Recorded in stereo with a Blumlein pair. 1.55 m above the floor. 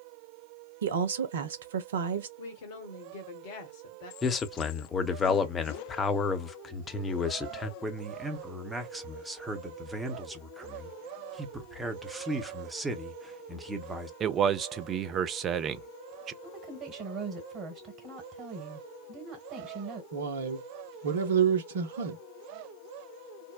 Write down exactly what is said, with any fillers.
He also asked for five we can only give a guess at that. Discipline or development of power of continuous attention. When the Emperor Maximus heard that the Vandals were coming, he prepared to flee from the city, and he advised it was to be her setting. How the conviction arose at first, I cannot tell you. I do not think she knows. Why, whatever there is to hunt.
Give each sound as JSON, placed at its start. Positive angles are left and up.
{"t": 0.8, "sound": "a woman speaking", "azimuth_deg": -65, "distance_m": 0.7}
{"t": 2.4, "sound": "a woman speaking", "azimuth_deg": 50, "distance_m": 1.1}
{"t": 4.2, "sound": "a man speaking", "azimuth_deg": 20, "distance_m": 0.7}
{"t": 7.8, "sound": "a man speaking", "azimuth_deg": -5, "distance_m": 0.8}
{"t": 14.2, "sound": "a man speaking", "azimuth_deg": -25, "distance_m": 0.5}
{"t": 16.4, "sound": "a woman speaking", "azimuth_deg": -30, "distance_m": 1.4}
{"t": 20.1, "sound": "a man speaking", "azimuth_deg": -60, "distance_m": 0.9}